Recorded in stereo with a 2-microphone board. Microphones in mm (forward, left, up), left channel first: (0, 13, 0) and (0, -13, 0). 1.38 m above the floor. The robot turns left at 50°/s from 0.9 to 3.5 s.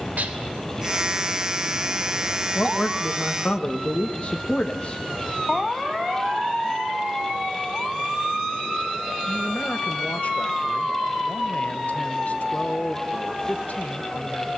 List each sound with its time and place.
0.2 s dishes clattering: 80° right, 3.5 m
2.5 s a man speaking: 95° left, 1.4 m; by 5.0 s 50° left, 1.4 m
9.3 s a man speaking: 60° left (ahead or behind), 1.4 m